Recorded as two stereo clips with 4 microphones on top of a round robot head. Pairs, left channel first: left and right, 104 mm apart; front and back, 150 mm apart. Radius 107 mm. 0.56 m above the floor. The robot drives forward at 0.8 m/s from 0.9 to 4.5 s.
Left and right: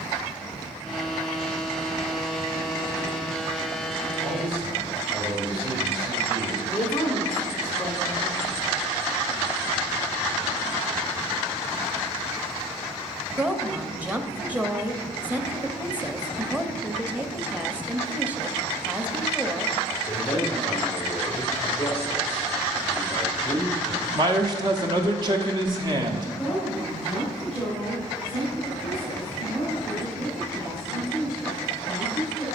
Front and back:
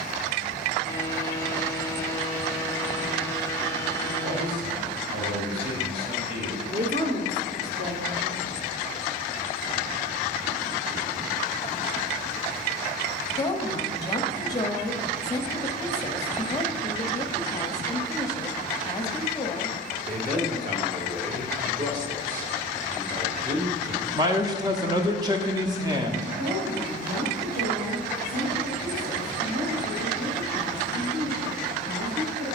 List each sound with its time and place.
4.2 s a man speaking: 150° right, 2.5 m
6.7 s a woman speaking: 170° left, 1.8 m
13.4 s a woman speaking: 30° right, 1.0 m
20.1 s a man speaking: 165° left, 2.5 m
24.1 s a man speaking: 120° right, 1.1 m
26.4 s a woman speaking: 170° left, 2.5 m